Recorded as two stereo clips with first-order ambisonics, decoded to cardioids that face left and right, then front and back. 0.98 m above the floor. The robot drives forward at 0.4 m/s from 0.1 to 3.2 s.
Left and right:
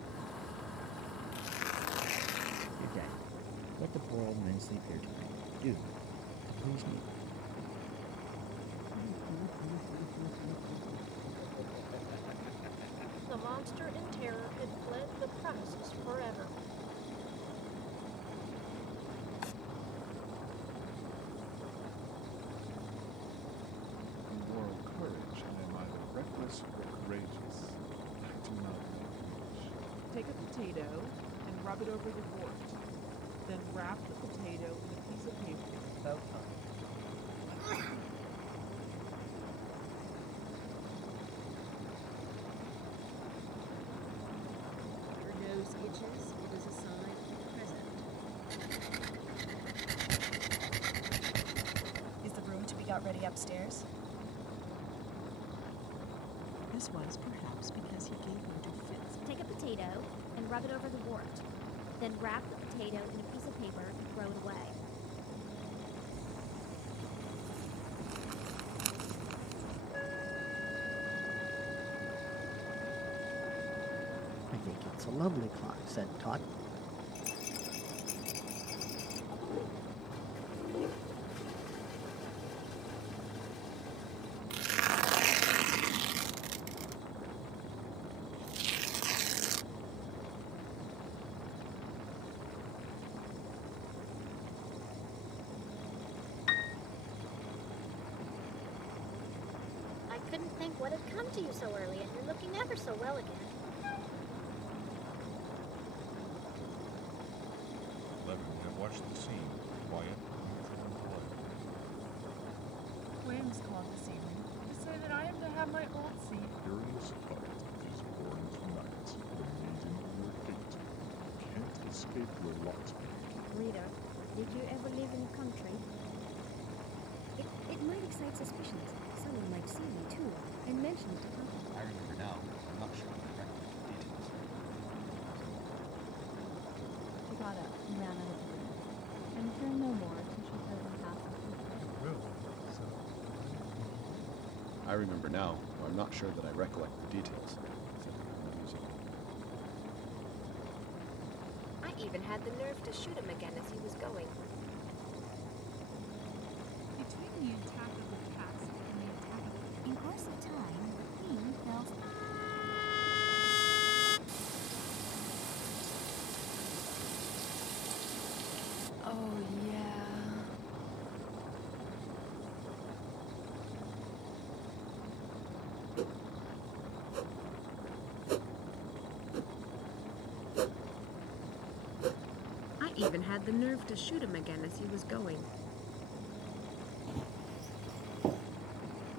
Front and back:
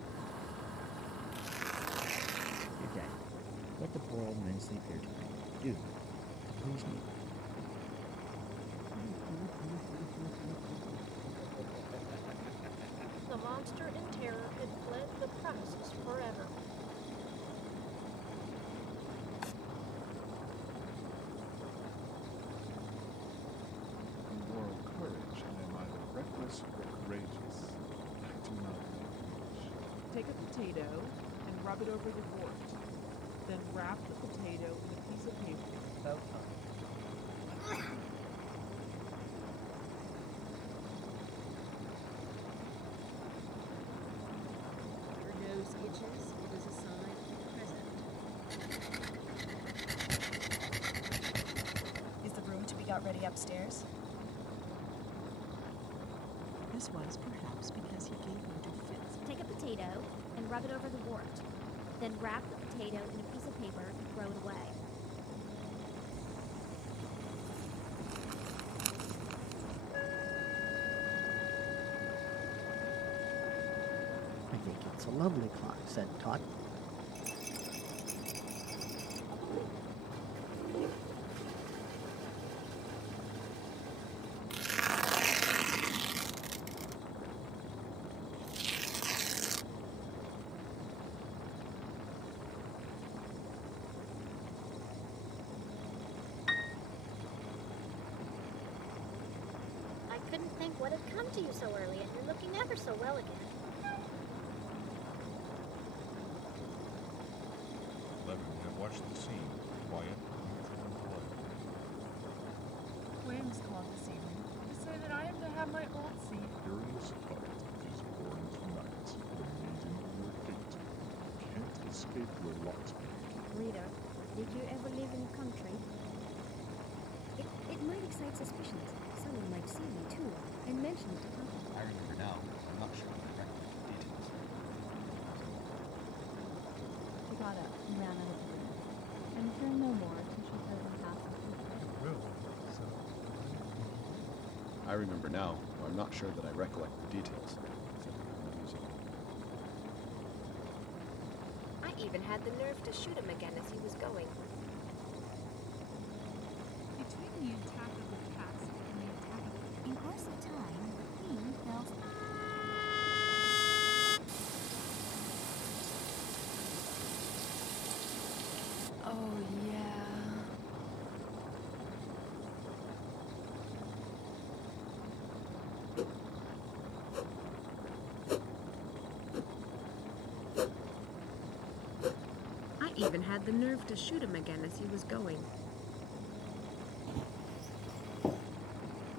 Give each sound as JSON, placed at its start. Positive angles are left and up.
{"t": 1.3, "sound": "tearing paper", "azimuth_deg": 90}
{"t": 2.8, "sound": "a man speaking", "azimuth_deg": -95}
{"t": 8.9, "sound": "laughter", "azimuth_deg": 90}
{"t": 13.3, "sound": "a woman speaking", "azimuth_deg": -135}
{"t": 19.4, "sound": "a drawer", "azimuth_deg": 60}
{"t": 24.3, "sound": "a man speaking", "azimuth_deg": -95}
{"t": 30.1, "sound": "a woman speaking", "azimuth_deg": -30}
{"t": 35.7, "sound": "a man speaking", "azimuth_deg": -135}
{"t": 37.5, "sound": "a sneeze", "azimuth_deg": -85}
{"t": 45.1, "sound": "a woman speaking", "azimuth_deg": -120}
{"t": 48.5, "sound": "breathing", "azimuth_deg": -95}
{"t": 52.2, "sound": "a woman speaking", "azimuth_deg": -50}
{"t": 56.7, "sound": "a woman speaking", "azimuth_deg": 115}
{"t": 59.3, "sound": "a woman speaking", "azimuth_deg": 70}
{"t": 66.1, "sound": "crumpling", "azimuth_deg": -140}
{"t": 69.9, "sound": "a flute", "azimuth_deg": 5}
{"t": 74.5, "sound": "a man speaking", "azimuth_deg": -170}
{"t": 77.2, "sound": "a rattle", "azimuth_deg": 100}
{"t": 79.3, "sound": "a toilet flushing", "azimuth_deg": 145}
{"t": 84.5, "sound": "tearing paper", "azimuth_deg": -115}
{"t": 96.5, "sound": "a piano", "azimuth_deg": 85}
{"t": 100.1, "sound": "a woman speaking", "azimuth_deg": -160}
{"t": 103.8, "sound": "a flute", "azimuth_deg": 145}
{"t": 108.2, "sound": "a man speaking", "azimuth_deg": -70}
{"t": 113.2, "sound": "a woman speaking", "azimuth_deg": -105}
{"t": 116.7, "sound": "a man speaking", "azimuth_deg": 115}
{"t": 123.5, "sound": "a woman speaking", "azimuth_deg": 95}
{"t": 127.4, "sound": "a woman speaking", "azimuth_deg": -70}
{"t": 131.7, "sound": "a man speaking", "azimuth_deg": -15}
{"t": 137.3, "sound": "a woman speaking", "azimuth_deg": 25}
{"t": 141.7, "sound": "a man speaking", "azimuth_deg": 40}
{"t": 144.8, "sound": "a man speaking", "azimuth_deg": -70}
{"t": 151.8, "sound": "a woman speaking", "azimuth_deg": 5}
{"t": 157.0, "sound": "a woman speaking", "azimuth_deg": -70}
{"t": 159.8, "sound": "a woman speaking", "azimuth_deg": -110}
{"t": 162.0, "sound": "a trumpet", "azimuth_deg": 55}
{"t": 164.3, "sound": "frying", "azimuth_deg": -145}
{"t": 169.0, "sound": "a woman speaking", "azimuth_deg": 65}
{"t": 176.0, "sound": "a whoosh", "azimuth_deg": -55}
{"t": 182.8, "sound": "a woman speaking", "azimuth_deg": 45}
{"t": 187.1, "sound": "running footsteps", "azimuth_deg": -175}